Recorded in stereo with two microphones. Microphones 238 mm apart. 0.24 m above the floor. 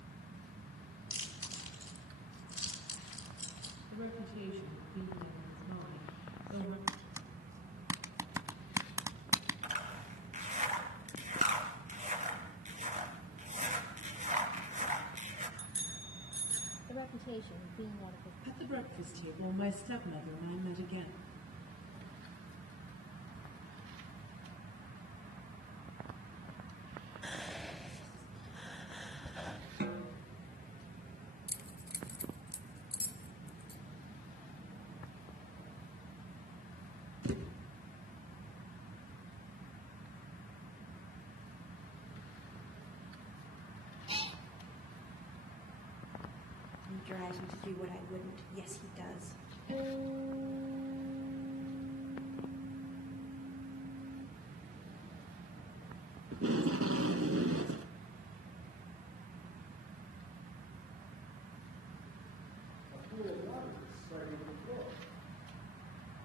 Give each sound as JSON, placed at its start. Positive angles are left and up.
{"t": 1.1, "sound": "chewing", "side_deg": 60, "distance_m": 4.5}
{"t": 3.9, "sound": "a woman speaking", "side_deg": -70, "distance_m": 6.5}
{"t": 6.9, "sound": "tapping", "side_deg": -10, "distance_m": 0.8}
{"t": 9.6, "sound": "a zipper", "side_deg": -30, "distance_m": 3.5}
{"t": 15.6, "sound": "a bicycle bell", "side_deg": -65, "distance_m": 5.0}
{"t": 16.9, "sound": "a woman speaking", "side_deg": 20, "distance_m": 1.0}
{"t": 18.4, "sound": "a woman speaking", "side_deg": -75, "distance_m": 4.0}
{"t": 27.2, "sound": "whispering", "side_deg": 0, "distance_m": 1.4}
{"t": 29.8, "sound": "a snare drum", "side_deg": -45, "distance_m": 3.0}
{"t": 31.5, "sound": "keys jangling", "side_deg": 45, "distance_m": 1.6}
{"t": 37.2, "sound": "a thud", "side_deg": -70, "distance_m": 2.0}
{"t": 44.1, "sound": "a cat meowing", "side_deg": -25, "distance_m": 1.1}
{"t": 46.9, "sound": "a woman speaking", "side_deg": 0, "distance_m": 6.0}
{"t": 49.7, "sound": "a guitar", "side_deg": -30, "distance_m": 1.9}
{"t": 56.3, "sound": "tape being pulled", "side_deg": -70, "distance_m": 0.7}
{"t": 62.9, "sound": "a man speaking", "side_deg": -20, "distance_m": 9.0}